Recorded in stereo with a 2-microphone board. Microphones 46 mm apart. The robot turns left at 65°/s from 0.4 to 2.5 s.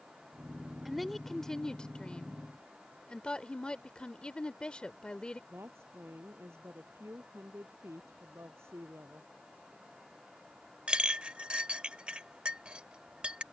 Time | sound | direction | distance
0.8 | a woman speaking | centre (ahead or behind) | ?
5.5 | a woman speaking | 75° right (ahead or behind) | ?
10.9 | a clink | 25° right (ahead or behind) | ?